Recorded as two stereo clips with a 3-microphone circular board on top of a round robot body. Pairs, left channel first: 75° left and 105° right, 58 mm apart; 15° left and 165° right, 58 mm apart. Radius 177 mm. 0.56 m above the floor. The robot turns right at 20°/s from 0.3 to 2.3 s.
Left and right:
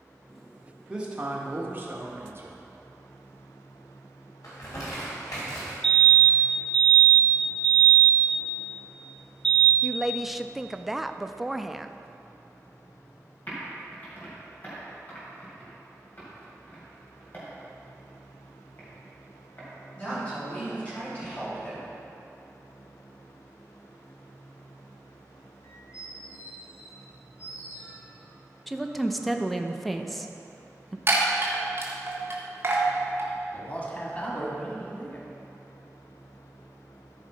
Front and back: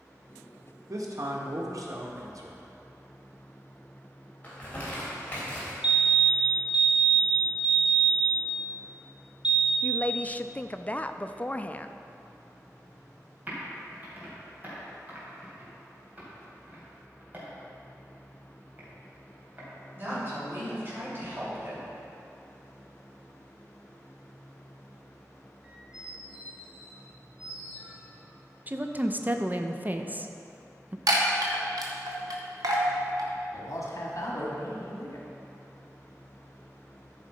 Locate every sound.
0.9 s a man speaking: straight behind, 1.8 m; by 2.6 s 150° right, 1.8 m
4.4 s crumpling: 80° left, 3 m
5.8 s a fire alarm: 135° left, 1.7 m
9.8 s a woman speaking: 20° right, 0.6 m
13.5 s typing on a keyboard: 135° left, 3.5 m
20.0 s a woman speaking: 140° left, 3.5 m
25.6 s a squeak: 115° left, 2 m
28.7 s a woman speaking: 160° left, 0.9 m
31.1 s a chime: 155° right, 1.3 m
33.5 s a man speaking: 25° left, 1.8 m